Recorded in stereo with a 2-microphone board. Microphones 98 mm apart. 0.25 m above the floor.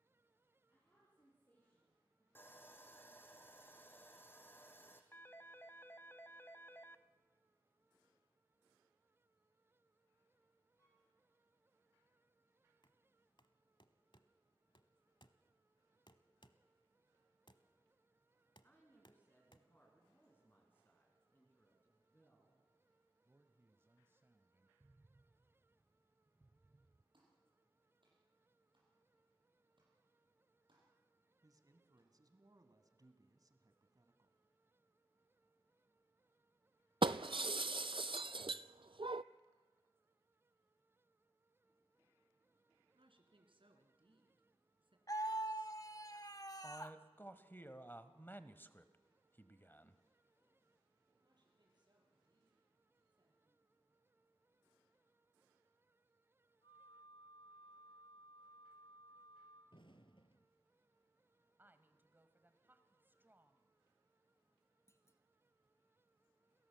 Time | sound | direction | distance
0.7 | a woman speaking | 20° left (ahead or behind) | 6 m
2.4 | sawing | 20° left (ahead or behind) | 2 m
5.1 | a phone ringing | 25° left (ahead or behind) | 0.9 m
10.8 | a violin | 30° left (ahead or behind) | 4.5 m
12.8 | knocking | 55° left (ahead or behind) | 1.0 m
18.6 | a woman speaking | 20° left (ahead or behind) | 3 m
23.2 | a man speaking | 25° right (ahead or behind) | 1.0 m
24.8 | an explosion | 15° right (ahead or behind) | 0.6 m
27.1 | a clap | 55° right (ahead or behind) | 8 m
31.4 | a man speaking | 40° right (ahead or behind) | 1.8 m
37.0 | breaking glass | 60° right (ahead or behind) | 0.6 m
42.9 | a woman speaking | 65° right (ahead or behind) | 3 m
45.1 | a scream | 40° left (ahead or behind) | 1.3 m
46.6 | a man speaking | 20° left (ahead or behind) | 1.0 m
51.2 | a woman speaking | 50° right (ahead or behind) | 7.5 m
56.6 | a flute | 70° left (ahead or behind) | 10 m
59.7 | an explosion | 60° left (ahead or behind) | 1.3 m
61.6 | a woman speaking | 20° right (ahead or behind) | 1.4 m
64.9 | a clunk | 30° left (ahead or behind) | 1.5 m